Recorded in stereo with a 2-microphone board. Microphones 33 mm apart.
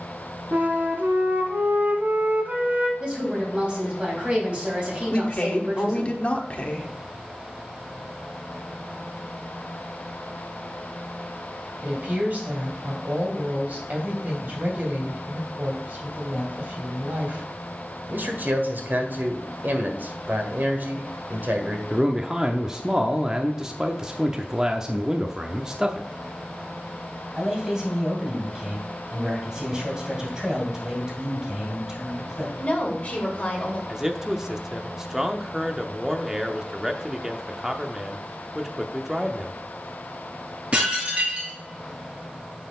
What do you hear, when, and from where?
0.5 s a flute: 60° right (ahead or behind), 1.5 m
3.0 s a woman speaking: 35° right (ahead or behind), 4 m
5.1 s a woman speaking: 35° left (ahead or behind), 1.2 m
11.8 s a woman speaking: 60° right (ahead or behind), 3.5 m
18.1 s a man speaking: 65° right (ahead or behind), 1.6 m
21.9 s a man speaking: 20° right (ahead or behind), 0.7 m
27.4 s a man speaking: 20° right (ahead or behind), 2.5 m
32.6 s a woman speaking: 40° left (ahead or behind), 2.5 m
33.9 s a man speaking: 15° right (ahead or behind), 0.8 m
40.7 s dishes clattering: 40° right (ahead or behind), 4 m